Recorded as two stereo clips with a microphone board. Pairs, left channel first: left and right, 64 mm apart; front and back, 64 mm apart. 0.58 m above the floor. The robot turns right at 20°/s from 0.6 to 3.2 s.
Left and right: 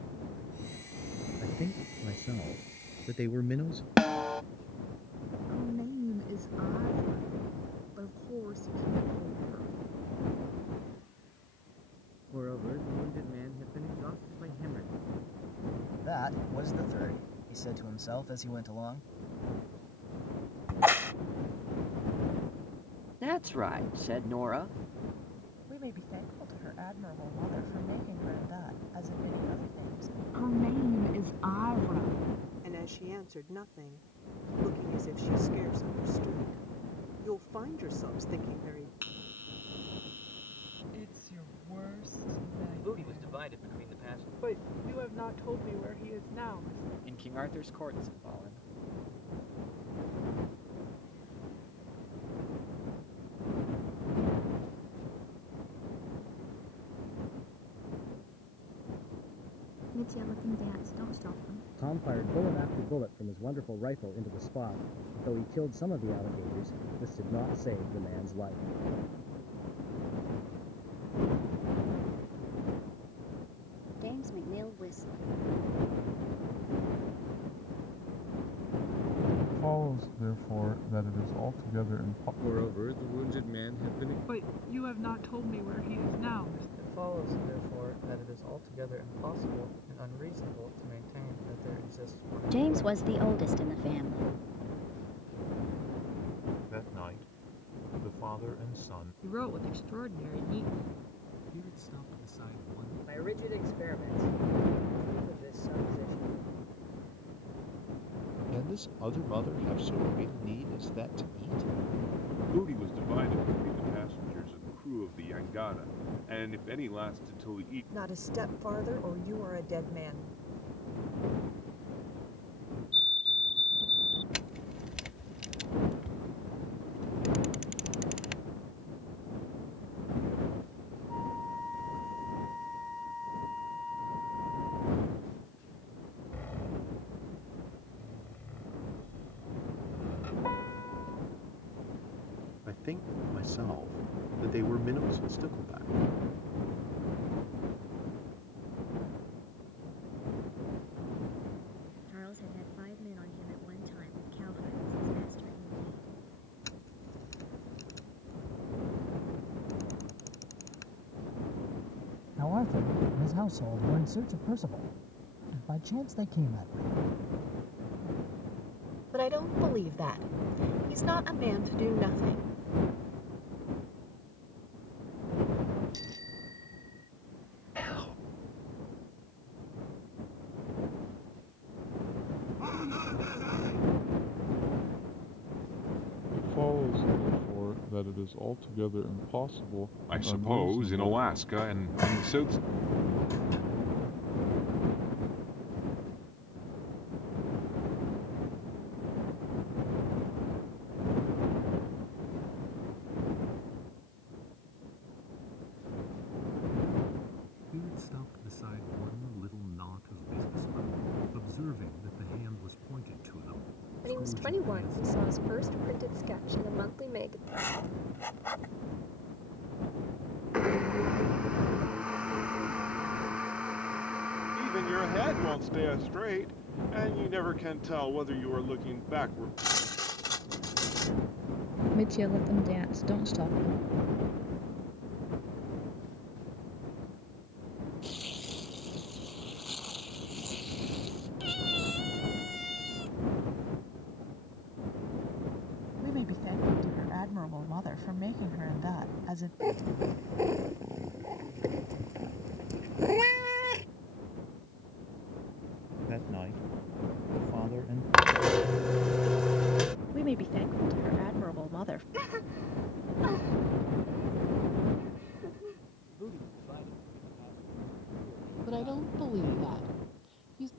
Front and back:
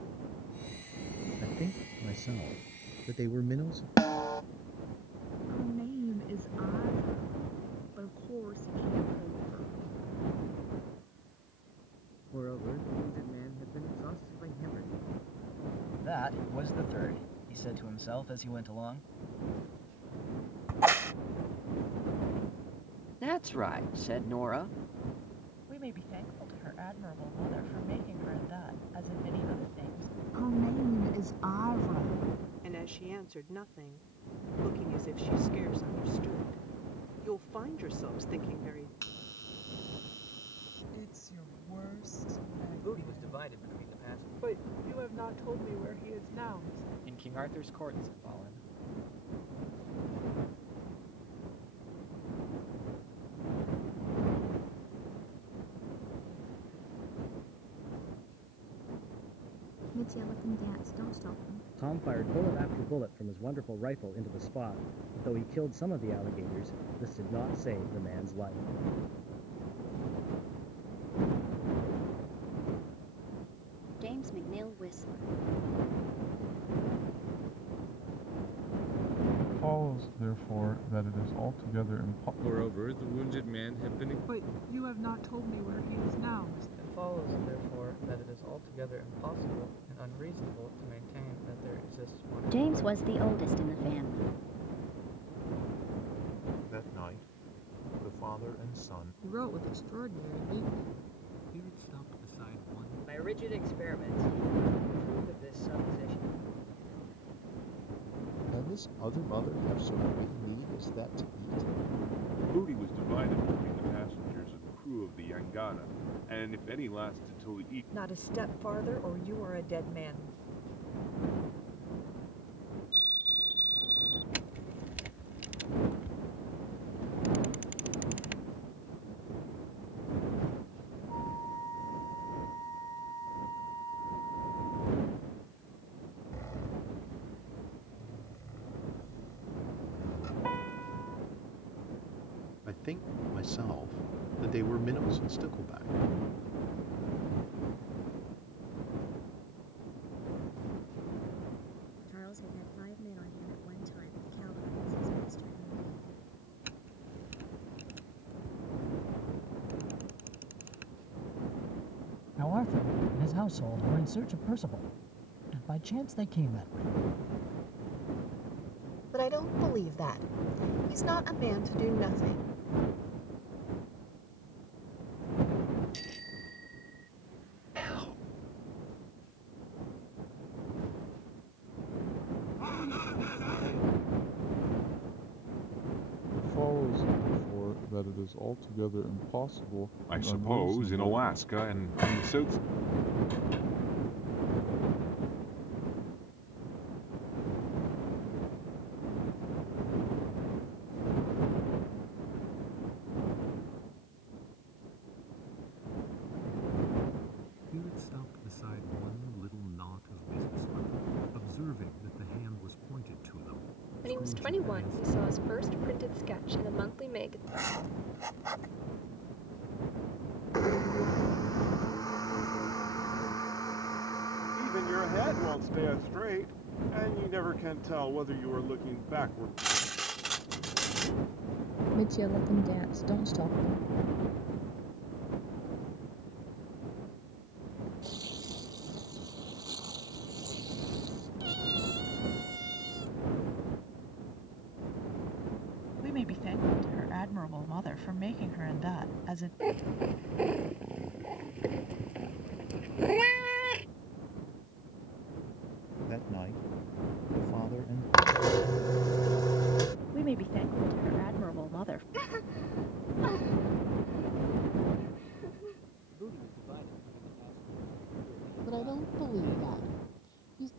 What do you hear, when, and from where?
1.4 s a man speaking: 130° left; by 3.9 s 165° left
4.0 s a snare drum: 10° right
5.5 s a woman speaking: 125° right
12.3 s a man speaking: 30° right
16.0 s a man speaking: 65° left
20.7 s a crack: 135° right
23.2 s a woman speaking: 50° right
25.7 s a woman speaking: 115° right
30.3 s a woman speaking: 150° right
32.6 s a woman speaking: 115° right
39.0 s a bell: 35° right
40.9 s a woman speaking: 25° right
42.8 s a man speaking: 25° right
44.4 s a woman speaking: 145° left
47.0 s a man speaking: 145° left
59.9 s a woman speaking: 45° left
61.8 s a man speaking: 100° left
74.0 s a woman speaking: 105° left
79.4 s a man speaking: 65° left
82.4 s a man speaking: 90° left
84.3 s a woman speaking: 155° left
86.8 s a man speaking: 120° right
92.5 s a woman speaking: 25° right
96.7 s a man speaking: 40° left
99.2 s a woman speaking: 160° left
101.5 s a man speaking: 65° left
103.1 s a man speaking: 75° left
108.5 s a man speaking: 10° right
112.4 s a man speaking: 35° right
117.9 s a woman speaking: 60° right
122.9 s a fire alarm: 170° left
124.3 s a camera shutter: 155° right
131.1 s a flute: 5° left
136.3 s a sliding door: 35° left
140.4 s a piano: 60° left
142.7 s a man speaking: 110° right
152.1 s a woman speaking: 25° right
156.6 s a camera shutter: 125° left
162.4 s a man speaking: 85° right
169.1 s a woman speaking: 35° right
175.9 s a bicycle bell: 85° right
177.8 s whispering: 130° left
182.6 s a shout: 50° right
186.3 s a man speaking: 20° left
190.1 s a man speaking: 25° right
191.6 s a cupboard door: 55° left
207.7 s a man speaking: 135° right
214.0 s a woman speaking: 105° right
217.5 s writing: 140° left
220.5 s a blender: 15° right
224.6 s a man speaking: 175° left
229.6 s cutlery clinking: 95° left
231.9 s a woman speaking: 5° left
238.0 s tearing paper: straight behind
241.4 s a cat meowing: straight behind
246.0 s a woman speaking: 100° right
249.6 s a cat meowing: 115° right
256.1 s a man speaking: 35° right
258.1 s a drill: 10° right
260.1 s a woman speaking: 25° left
262.1 s a gasp: 50° right
266.1 s a man speaking: 140° left
268.7 s a woman speaking: straight ahead